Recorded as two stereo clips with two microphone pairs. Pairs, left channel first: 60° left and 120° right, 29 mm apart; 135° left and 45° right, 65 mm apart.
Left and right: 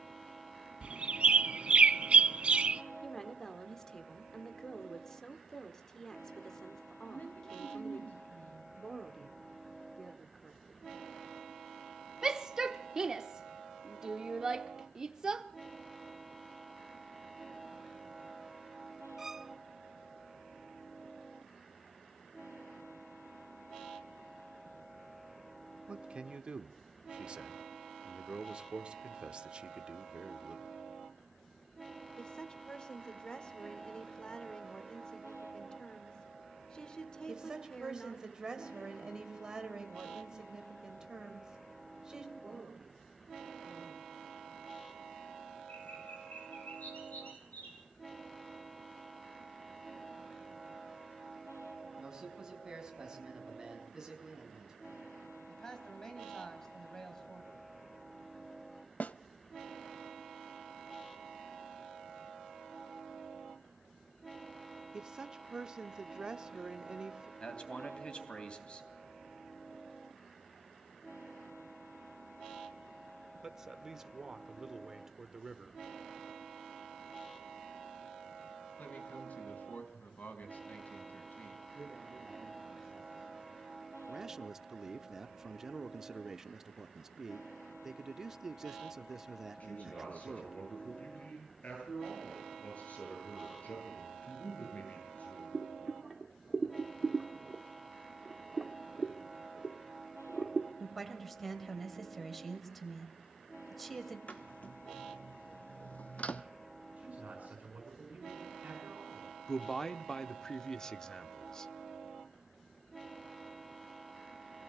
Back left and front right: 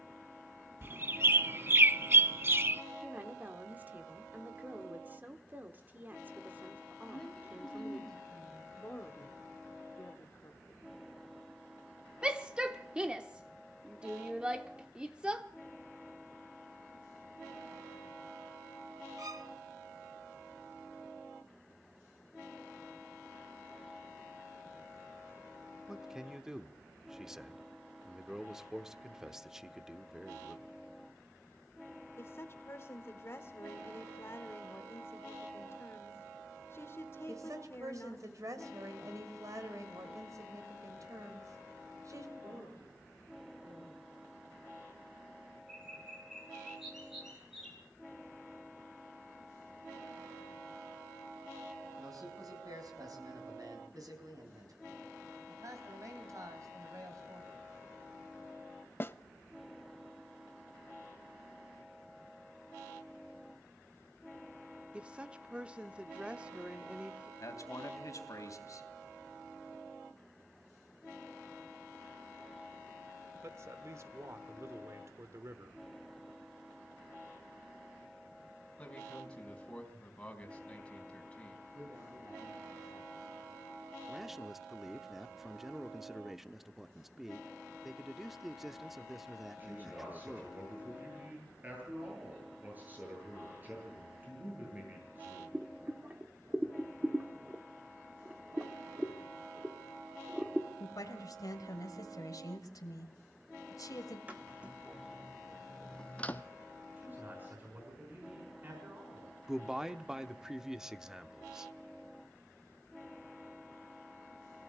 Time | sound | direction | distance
0.8 | a bird | 90° right | 0.6 m
3.0 | a woman speaking | 5° right | 1.3 m
7.0 | a woman speaking | 50° left | 4 m
8.8 | a woman speaking | 145° left | 1.2 m
12.2 | a shout | 100° right | 0.7 m
19.2 | a violin | 50° right | 0.5 m
25.9 | a man speaking | 120° right | 1.0 m
32.2 | a woman speaking | 110° left | 1.8 m
37.3 | a woman speaking | 65° right | 2.5 m
42.4 | a woman speaking | 60° right | 9.5 m
45.7 | a bird | 40° left | 7.5 m
52.0 | a man speaking | 60° right | 4.5 m
55.5 | a man speaking | 15° right | 3.5 m
59.0 | a snare drum | 85° left | 0.5 m
64.9 | a woman speaking | 100° right | 0.8 m
67.4 | a man speaking | 110° left | 3 m
73.4 | a man speaking | 60° right | 1.1 m
78.8 | a man speaking | 65° left | 4 m
81.7 | a man speaking | 30° right | 8.5 m
84.1 | a man speaking | 125° right | 0.7 m
89.6 | a man speaking | 20° left | 8.5 m
95.5 | boiling | 55° right | 1.3 m
100.8 | a woman speaking | 145° left | 1.9 m
104.3 | footsteps | 25° left | 1.5 m
107.0 | a man speaking | 100° right | 5 m
109.5 | a man speaking | 25° left | 0.7 m